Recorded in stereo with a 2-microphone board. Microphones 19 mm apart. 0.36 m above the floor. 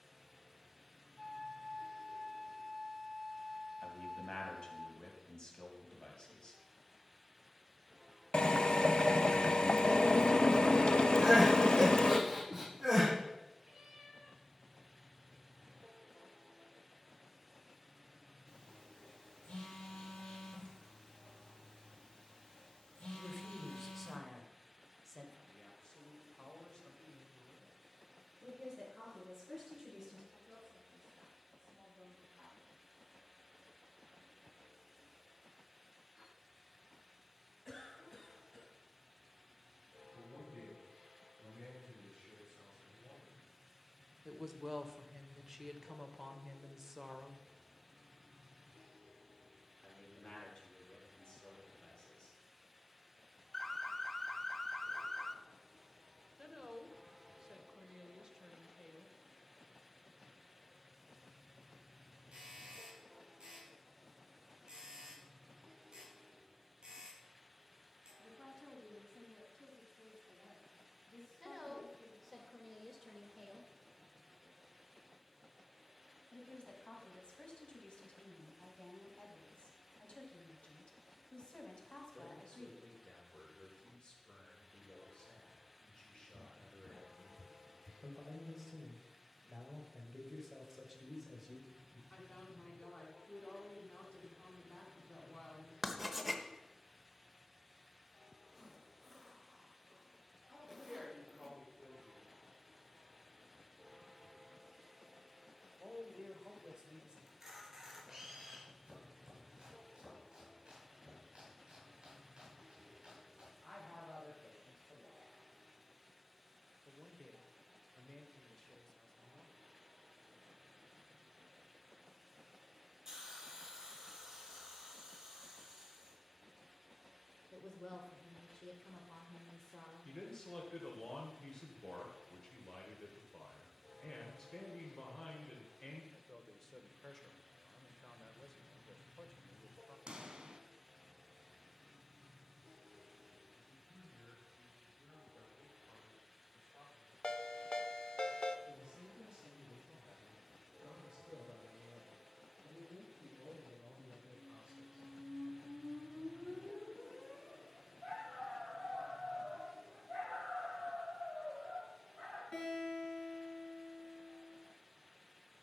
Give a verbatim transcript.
I leave the matter to your wit and skillful devices. First introduced into the girlfriend. It was well for him that she had come upon him in his sorrow. I leave the matter to your wit and skillful devices. Hello, said Cornelius, turning pale. Hello, said Cornelius, turning pale. Here is the coffee that's first introduced into England by Daniel Edwards, a Turkey merchant, whose servant Pasqua agreed. Confide this to me, now, and give yourself such ease as you can. I found my guide, who had already mounted upon the back of that wild. Dear hopeless reason. I have other patients to love. For one day, a man came to show himself a home. It was well for him that she had come upon him in sorrow. He then selected a long piece of bark, which he lighted at the fire, and standing behind an ant, I felt a sudden pressure on my arm and found that wasn't just touching me with puppy.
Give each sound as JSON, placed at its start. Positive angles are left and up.
{"t": 1.2, "sound": "a flute", "side_deg": -15, "distance_m": 0.8}
{"t": 3.8, "sound": "a man speaking", "side_deg": 45, "distance_m": 2.0}
{"t": 8.3, "sound": "a drill", "side_deg": 60, "distance_m": 0.6}
{"t": 11.2, "sound": "crying", "side_deg": -15, "distance_m": 4.0}
{"t": 13.6, "sound": "a cat meowing", "side_deg": -55, "distance_m": 5.0}
{"t": 18.5, "sound": "a phone buzzing", "side_deg": 80, "distance_m": 3.5}
{"t": 23.2, "sound": "a woman speaking", "side_deg": 0, "distance_m": 1.5}
{"t": 25.5, "sound": "a man speaking", "side_deg": 40, "distance_m": 2.0}
{"t": 28.4, "sound": "a woman speaking", "side_deg": -10, "distance_m": 5.0}
{"t": 30.3, "sound": "a woman speaking", "side_deg": -25, "distance_m": 5.5}
{"t": 36.2, "sound": "a piano", "side_deg": -45, "distance_m": 5.0}
{"t": 37.6, "sound": "a cough", "side_deg": 5, "distance_m": 2.0}
{"t": 40.1, "sound": "a man speaking", "side_deg": -15, "distance_m": 4.0}
{"t": 44.2, "sound": "a woman speaking", "side_deg": -25, "distance_m": 0.9}
{"t": 49.8, "sound": "a man speaking", "side_deg": 50, "distance_m": 4.5}
{"t": 53.5, "sound": "an alarm", "side_deg": 15, "distance_m": 0.5}
{"t": 56.4, "sound": "a woman speaking", "side_deg": -35, "distance_m": 1.1}
{"t": 62.3, "sound": "a doorbell", "side_deg": -55, "distance_m": 4.5}
{"t": 68.2, "sound": "a woman speaking", "side_deg": 45, "distance_m": 2.5}
{"t": 71.4, "sound": "a woman speaking", "side_deg": 5, "distance_m": 1.3}
{"t": 76.3, "sound": "a woman speaking", "side_deg": 65, "distance_m": 2.0}
{"t": 82.1, "sound": "a man speaking", "side_deg": 60, "distance_m": 4.5}
{"t": 86.3, "sound": "a cupboard door", "side_deg": -5, "distance_m": 1.5}
{"t": 88.0, "sound": "a man speaking", "side_deg": -15, "distance_m": 1.9}
{"t": 92.1, "sound": "a woman speaking", "side_deg": 70, "distance_m": 3.0}
{"t": 95.8, "sound": "writing", "side_deg": -15, "distance_m": 0.9}
{"t": 98.5, "sound": "a zipper", "side_deg": -5, "distance_m": 1.7}
{"t": 100.5, "sound": "a man speaking", "side_deg": -5, "distance_m": 5.5}
{"t": 105.8, "sound": "a man speaking", "side_deg": -45, "distance_m": 1.4}
{"t": 107.3, "sound": "a camera shutter", "side_deg": -25, "distance_m": 2.5}
{"t": 108.8, "sound": "chopping", "side_deg": -60, "distance_m": 4.0}
{"t": 113.6, "sound": "a man speaking", "side_deg": -5, "distance_m": 2.5}
{"t": 116.8, "sound": "a man speaking", "side_deg": 25, "distance_m": 1.2}
{"t": 123.0, "sound": "a hiss", "side_deg": -30, "distance_m": 2.0}
{"t": 127.5, "sound": "a woman speaking", "side_deg": 25, "distance_m": 0.9}
{"t": 130.1, "sound": "a man speaking", "side_deg": 30, "distance_m": 1.5}
{"t": 136.1, "sound": "a man speaking", "side_deg": 15, "distance_m": 1.0}
{"t": 140.1, "sound": "a pop", "side_deg": -60, "distance_m": 0.7}
{"t": 143.6, "sound": "a man speaking", "side_deg": 55, "distance_m": 3.0}
{"t": 147.2, "sound": "a ringtone", "side_deg": 60, "distance_m": 0.8}
{"t": 148.7, "sound": "a man speaking", "side_deg": -45, "distance_m": 3.0}
{"t": 154.3, "sound": "a squeak", "side_deg": -50, "distance_m": 4.0}
{"t": 158.0, "sound": "a dog barking", "side_deg": -20, "distance_m": 5.0}
{"t": 162.5, "sound": "a guitar", "side_deg": 40, "distance_m": 4.0}